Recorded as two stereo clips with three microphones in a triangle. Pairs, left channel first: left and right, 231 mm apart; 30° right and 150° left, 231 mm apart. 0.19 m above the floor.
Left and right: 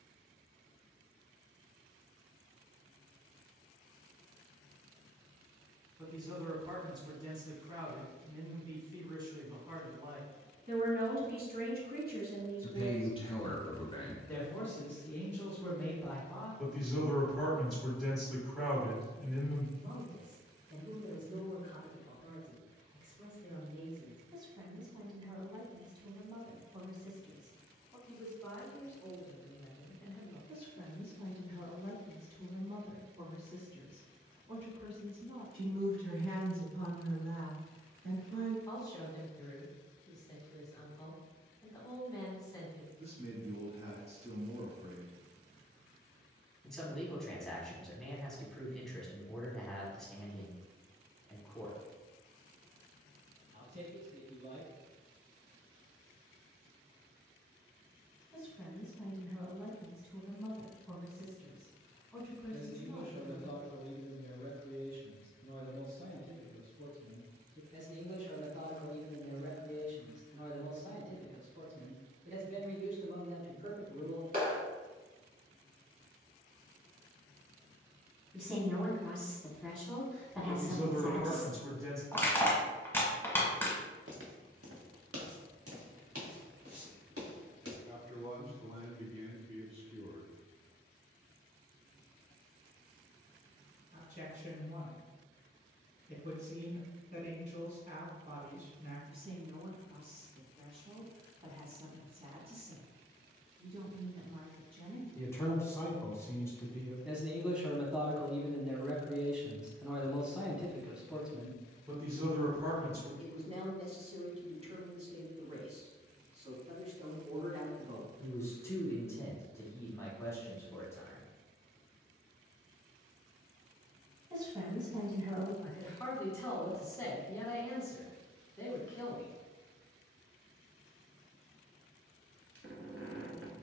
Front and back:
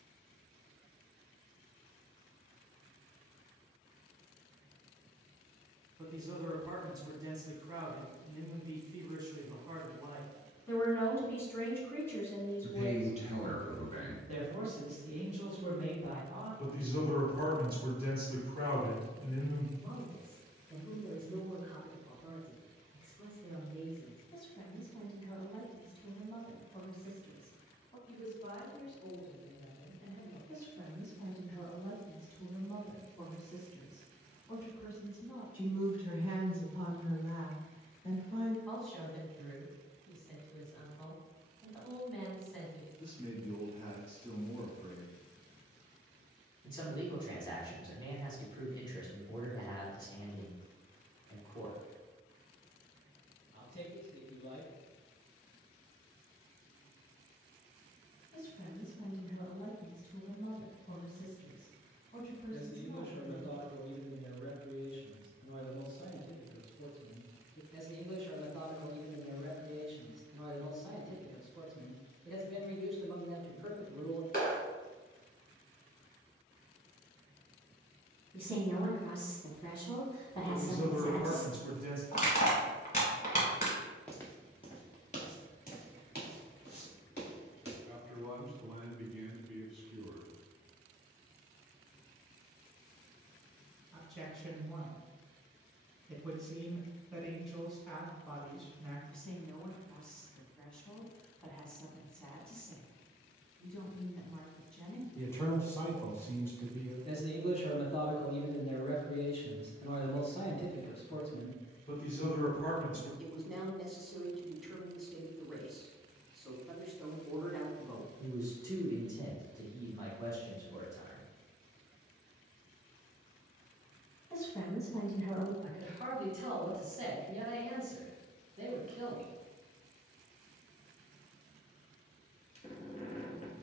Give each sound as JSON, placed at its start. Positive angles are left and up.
{"t": 6.0, "sound": "a man speaking", "azimuth_deg": -145, "distance_m": 1.2}
{"t": 10.7, "sound": "a woman speaking", "azimuth_deg": -105, "distance_m": 1.3}
{"t": 12.6, "sound": "a man speaking", "azimuth_deg": 40, "distance_m": 1.3}
{"t": 14.3, "sound": "a man speaking", "azimuth_deg": 160, "distance_m": 1.8}
{"t": 16.6, "sound": "a man speaking", "azimuth_deg": 175, "distance_m": 1.4}
{"t": 19.8, "sound": "a woman speaking", "azimuth_deg": -115, "distance_m": 1.6}
{"t": 24.3, "sound": "a woman speaking", "azimuth_deg": -55, "distance_m": 1.1}
{"t": 28.1, "sound": "a woman speaking", "azimuth_deg": 160, "distance_m": 1.3}
{"t": 30.5, "sound": "a woman speaking", "azimuth_deg": -90, "distance_m": 1.8}
{"t": 35.5, "sound": "a woman speaking", "azimuth_deg": -95, "distance_m": 2.0}
{"t": 38.7, "sound": "a woman speaking", "azimuth_deg": 50, "distance_m": 1.4}
{"t": 43.0, "sound": "a man speaking", "azimuth_deg": -80, "distance_m": 1.9}
{"t": 46.6, "sound": "a man speaking", "azimuth_deg": 5, "distance_m": 1.2}
{"t": 53.5, "sound": "a man speaking", "azimuth_deg": -50, "distance_m": 1.9}
{"t": 58.3, "sound": "a woman speaking", "azimuth_deg": -10, "distance_m": 1.6}
{"t": 62.5, "sound": "a man speaking", "azimuth_deg": -55, "distance_m": 1.9}
{"t": 67.7, "sound": "a man speaking", "azimuth_deg": -120, "distance_m": 1.5}
{"t": 74.3, "sound": "a clap", "azimuth_deg": -60, "distance_m": 1.8}
{"t": 78.3, "sound": "a woman speaking", "azimuth_deg": -10, "distance_m": 1.0}
{"t": 80.5, "sound": "a man speaking", "azimuth_deg": -35, "distance_m": 1.1}
{"t": 82.1, "sound": "crushing", "azimuth_deg": 15, "distance_m": 1.2}
{"t": 84.1, "sound": "footsteps", "azimuth_deg": -115, "distance_m": 1.0}
{"t": 87.9, "sound": "a man speaking", "azimuth_deg": -120, "distance_m": 1.8}
{"t": 93.9, "sound": "a man speaking", "azimuth_deg": -120, "distance_m": 1.8}
{"t": 99.1, "sound": "a woman speaking", "azimuth_deg": -110, "distance_m": 1.3}
{"t": 105.2, "sound": "a man speaking", "azimuth_deg": 30, "distance_m": 1.1}
{"t": 107.0, "sound": "a man speaking", "azimuth_deg": -5, "distance_m": 1.1}
{"t": 111.9, "sound": "a man speaking", "azimuth_deg": -45, "distance_m": 1.4}
{"t": 113.2, "sound": "a man speaking", "azimuth_deg": -120, "distance_m": 1.1}
{"t": 118.2, "sound": "a man speaking", "azimuth_deg": 25, "distance_m": 1.1}
{"t": 124.3, "sound": "a woman speaking", "azimuth_deg": -75, "distance_m": 1.0}
{"t": 125.6, "sound": "a man speaking", "azimuth_deg": 155, "distance_m": 1.3}
{"t": 132.6, "sound": "a squeak", "azimuth_deg": -85, "distance_m": 1.3}